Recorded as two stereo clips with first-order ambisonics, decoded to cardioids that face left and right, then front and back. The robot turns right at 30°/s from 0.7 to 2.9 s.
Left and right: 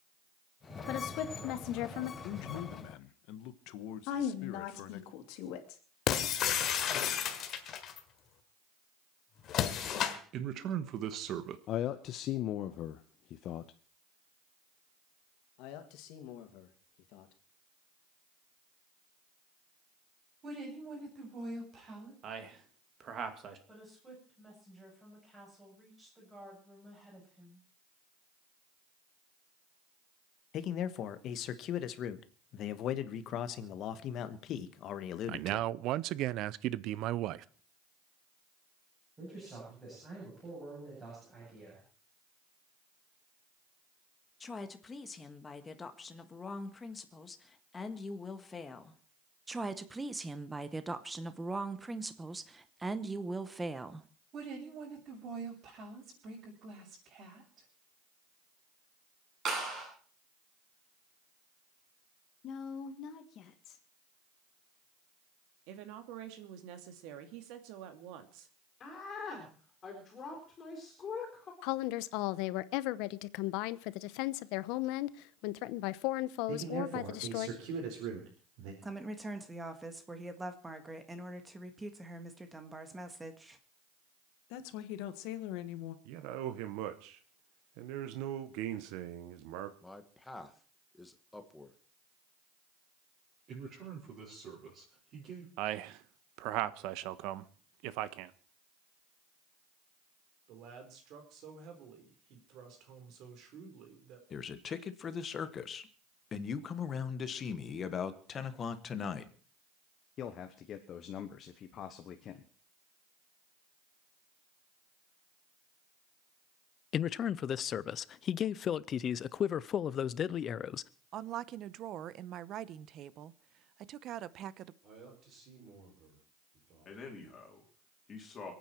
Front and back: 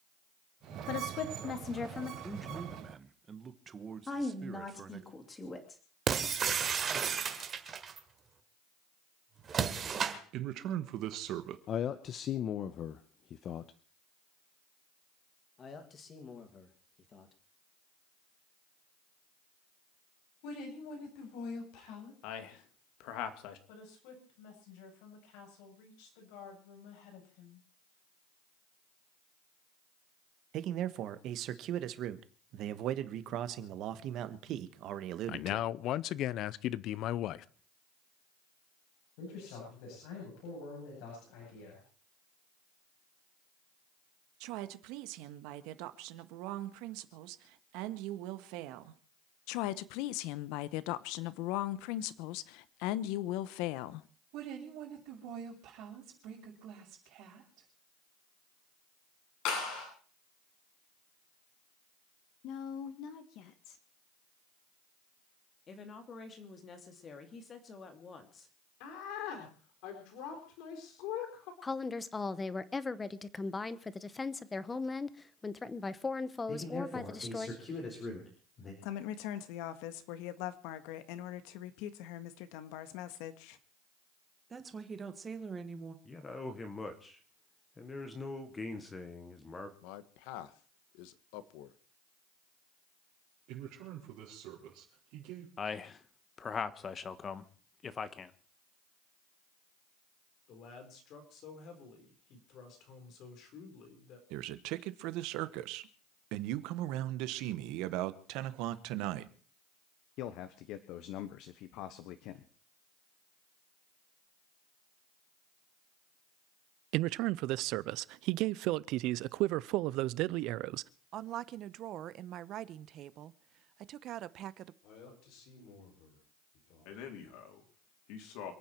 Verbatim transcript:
But a swift messenger from the... He joined the men and looked towards the spirit for an... I am not equal to it. In return for this service... I ought to see more of her, he thought. I ought to see more of her, he thought. Would anyone at the royal palace? I... perhaps I... But a swift messenger from the castle reached the guard room ahead of him. Taking therefore a circuitous route, they avoided recrossing the lofty mountain peak already alluded to. I now once again ask you to be my wife. Rid yourself of this. I am a poor worm in the dust idea. Try to please him by the adoption of wrong principles, and you will fail. Try to please him by the adoption of wrong principles, and you will fail. Would anyone at the royal palace break a glass cat? No, not yet. If an operation was necessary, he said so at once. Ah! I've dropped my squirrel. Hollanders all, they were ever ready to combine for the defense of their homeland when threatened by foreign foes Taking or by the destroyed... circuitous route. They... Clement returned to the office where he had left Margaret in order to repeat to her Mister Dunbar's message. That's why he don't sailor anymore. Yet I owe him much, and there is no gainsaying his mark. My path is upward. In return for this service, he gave... I... perhaps I shall come, if I can. The lad struck so heavily, he thrust home so shrewdly that... There's a ticket for the circus, and you come around to see me about ten o'clock tonight. He'll have to get those numbers if he possibly can. In return for this service, he gave Philoctetes a quiver full of those deadly arrows. Unlocking a drawer in my writing table, I took out a packet of... I ought to see more of her, he thought. And anyhow, he saw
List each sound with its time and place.
0.9 s a woman speaking: 45° left, 2 m; by 2.1 s 80° left, 2 m
2.2 s a man speaking: 90° left, 1.2 m; by 5.1 s 110° left, 1.2 m
4.1 s a woman speaking: 80° left, 3 m
6.1 s breaking glass: 125° left, 1.6 m
10.3 s a man speaking: 140° right, 1.1 m
11.7 s a man speaking: 50° left, 0.7 m
15.6 s a man speaking: 65° left, 2.5 m
20.4 s a woman speaking: 25° right, 8 m
22.2 s a man speaking: 30° right, 2 m
23.7 s a woman speaking: 10° right, 7.5 m
30.5 s a man speaking: 135° left, 1.2 m
35.3 s a man speaking: 50° right, 0.6 m
39.2 s a man speaking: 15° right, 9 m
44.4 s a woman speaking: 165° left, 1.5 m
49.5 s a woman speaking: 10° right, 0.8 m
54.3 s a woman speaking: 145° right, 6.5 m
59.5 s a clap: 25° right, 10 m
62.4 s a woman speaking: 40° left, 1.7 m
65.7 s a woman speaking: 65° right, 2.5 m
68.8 s a woman speaking: 25° left, 4.5 m
71.6 s a woman speaking: 80° left, 0.8 m
76.5 s a man speaking: 65° right, 4.5 m
78.8 s a woman speaking: 10° right, 1.6 m
84.5 s a woman speaking: 110° left, 1.6 m
86.0 s a man speaking: 75° right, 1.4 m
89.8 s a man speaking: 10° left, 1.4 m
93.5 s a man speaking: 145° right, 5 m
95.6 s a man speaking: 70° right, 1.1 m
100.5 s a man speaking: 45° right, 4 m
104.3 s a man speaking: 155° left, 1.3 m
110.2 s a man speaking: 35° left, 1.1 m
116.9 s a man speaking: 150° left, 0.5 m
121.1 s a woman speaking: 135° right, 0.7 m
124.8 s a man speaking: 35° right, 6.5 m
126.8 s a man speaking: 25° left, 3.5 m